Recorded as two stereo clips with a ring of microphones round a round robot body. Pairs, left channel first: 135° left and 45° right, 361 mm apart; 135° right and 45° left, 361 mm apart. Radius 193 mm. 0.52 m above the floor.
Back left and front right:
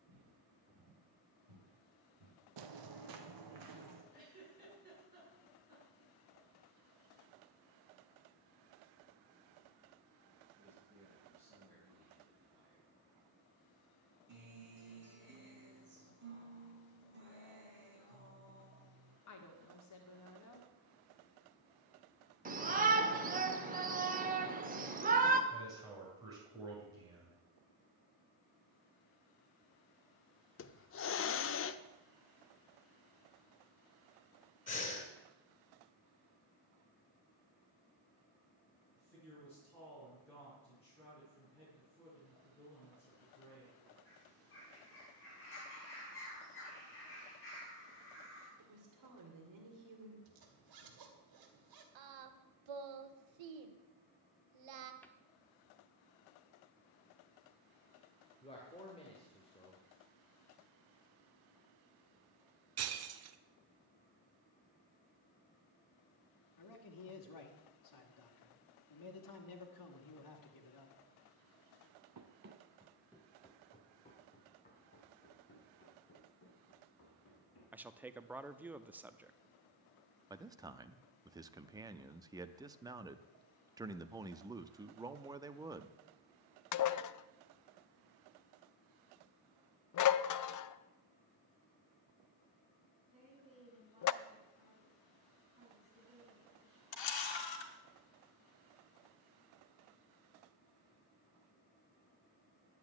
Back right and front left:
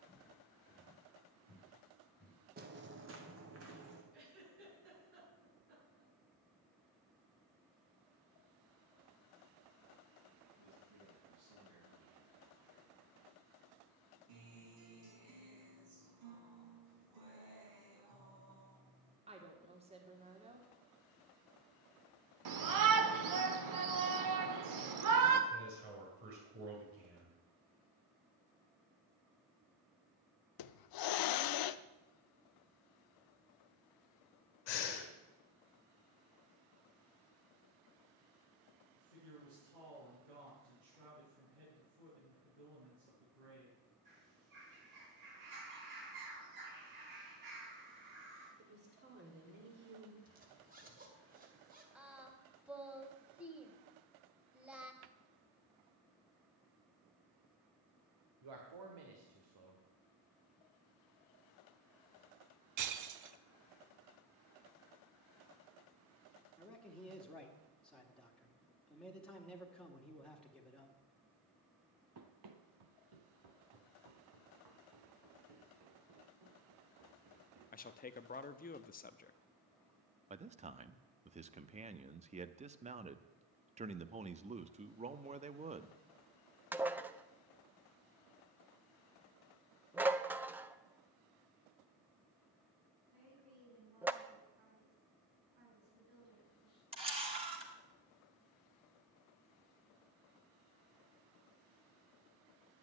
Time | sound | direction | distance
0.1 | footsteps | 25° right | 5 m
2.6 | footsteps | 20° right | 1.1 m
4.1 | a giggle | 35° left | 8 m
10.6 | a man speaking | 40° left | 8.5 m
14.3 | a guitar | 15° left | 4.5 m
19.3 | a woman speaking | 115° left | 1.8 m
22.4 | a shout | 20° left | 1.8 m
25.5 | a man speaking | 35° left | 9 m
30.6 | a hiss | 170° right | 0.6 m
34.7 | breathing | 155° right | 2 m
39.0 | a man speaking | 50° left | 6.5 m
44.0 | a bird | 80° left | 6.5 m
48.6 | a woman speaking | 15° right | 2.5 m
50.2 | a zipper | 20° right | 2.5 m
52.0 | singing | 40° right | 1.3 m
55.0 | a cupboard door | 50° left | 0.8 m
58.4 | a man speaking | 60° left | 2 m
62.8 | breaking glass | 5° left | 0.9 m
66.6 | a man speaking | 140° left | 1.9 m
72.2 | running footsteps | straight ahead | 1.0 m
77.7 | a man speaking | 125° right | 0.6 m
80.3 | a man speaking | 15° left | 0.7 m
86.7 | dishes clattering | 130° left | 0.5 m
93.1 | a woman speaking | 30° left | 8.5 m
96.9 | a camera shutter | 120° left | 2 m